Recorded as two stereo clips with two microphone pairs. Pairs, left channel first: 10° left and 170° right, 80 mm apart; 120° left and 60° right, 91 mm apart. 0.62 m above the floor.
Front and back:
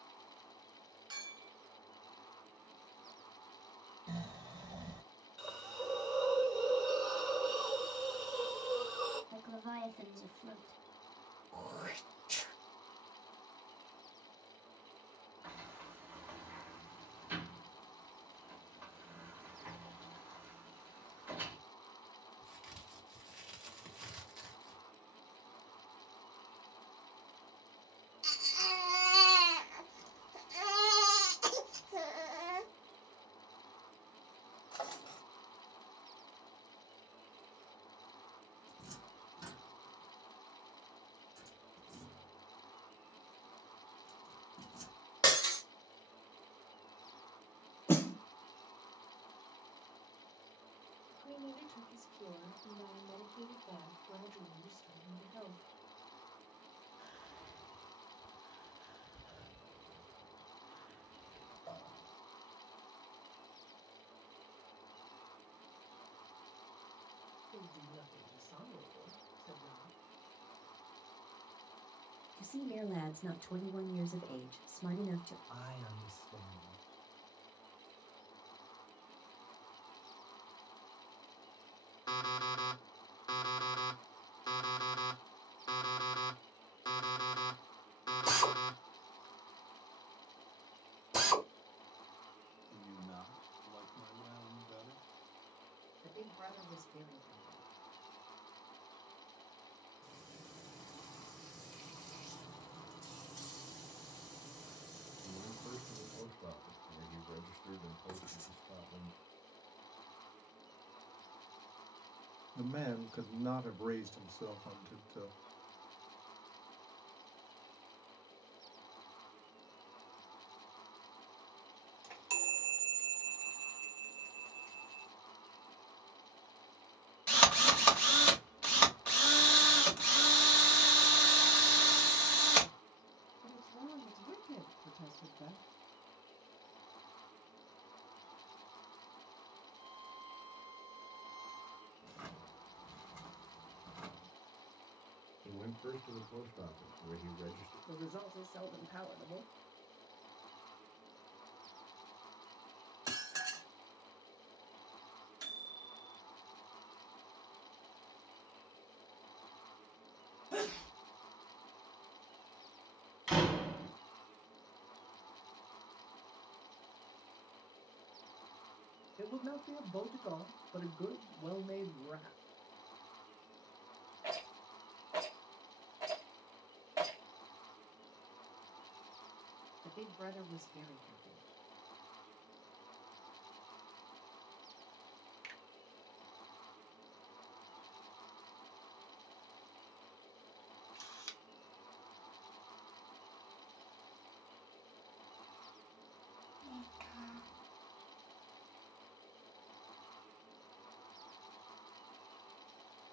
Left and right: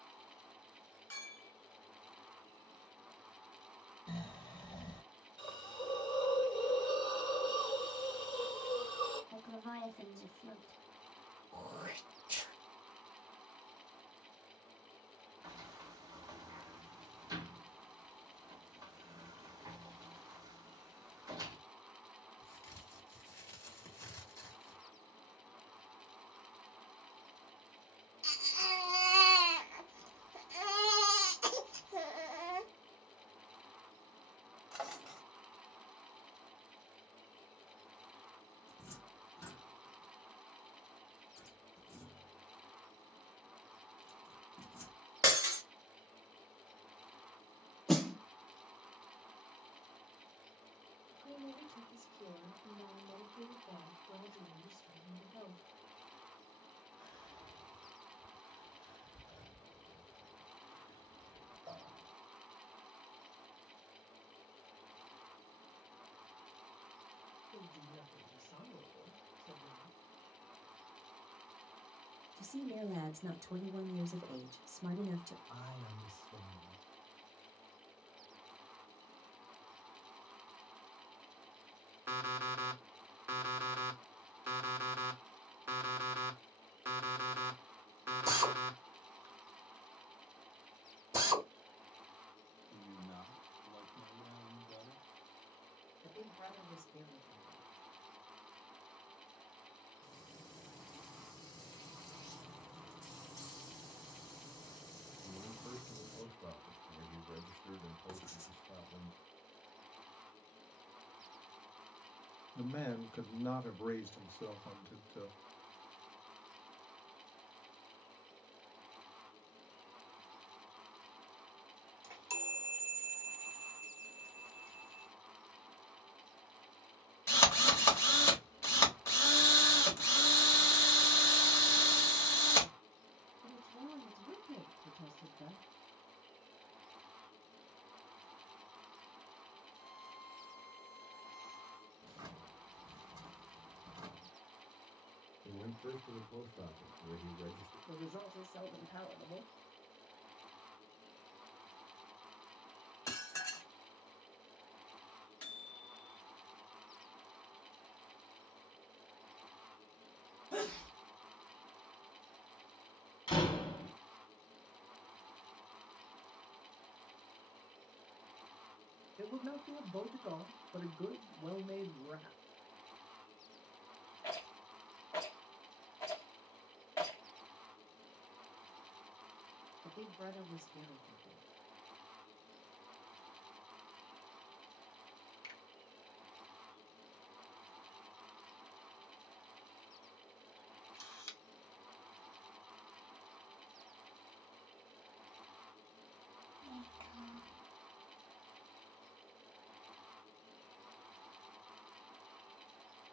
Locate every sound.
1.1 s a clink: straight behind, 1.1 m
4.1 s snoring: 155° left, 0.6 m
5.4 s a hiss: 95° left, 0.9 m
9.3 s a woman speaking: 175° left, 1.6 m
11.5 s throat clearing: 65° right, 1.1 m
15.4 s a sliding door: 105° right, 0.6 m
22.4 s a crack: 115° left, 0.8 m
28.2 s a baby crying: 120° right, 0.7 m
34.7 s a drawer: 15° left, 0.7 m
38.7 s a cupboard door: 175° left, 1.6 m
45.2 s breaking glass: 15° right, 0.8 m
47.9 s a snare drum: 20° left, 0.6 m
51.1 s a woman speaking: 95° left, 1.1 m
57.0 s whispering: 105° left, 0.9 m
61.7 s a pop: 25° right, 0.7 m
67.5 s a woman speaking: 150° left, 1.1 m
72.4 s a woman speaking: 50° right, 0.7 m
75.5 s a man speaking: 90° left, 1.1 m
82.1 s an alarm clock: 5° right, 0.7 m
88.3 s a drill: 95° right, 0.9 m
92.7 s a man speaking: 145° left, 0.8 m
96.0 s a woman speaking: 165° left, 1.4 m
100.0 s frying: 85° left, 1.3 m
105.2 s a man speaking: 165° right, 1.0 m
108.1 s writing: 65° left, 0.6 m
112.5 s a man speaking: 170° left, 0.6 m
122.0 s a chime: 115° right, 0.8 m
127.3 s a drill: 75° left, 0.9 m
133.4 s a woman speaking: 10° right, 1.3 m
139.8 s a violin: 170° left, 1.6 m
142.0 s a drawer: 105° right, 1.0 m
145.4 s a man speaking: 100° left, 1.5 m
147.9 s a woman speaking: 90° left, 0.7 m
153.1 s dishes clattering: 165° left, 0.6 m
155.4 s a microwave: 175° right, 1.2 m
160.5 s a sneeze: 55° left, 0.7 m
163.3 s a door slam: 95° left, 1.2 m
169.2 s a man speaking: 20° right, 0.7 m
174.2 s a rattle: 165° left, 0.9 m
179.8 s a woman speaking: 95° right, 0.9 m
185.4 s a finger snap: 90° left, 1.3 m
190.9 s a camera shutter: 60° left, 0.8 m
196.6 s a child speaking: 90° right, 0.9 m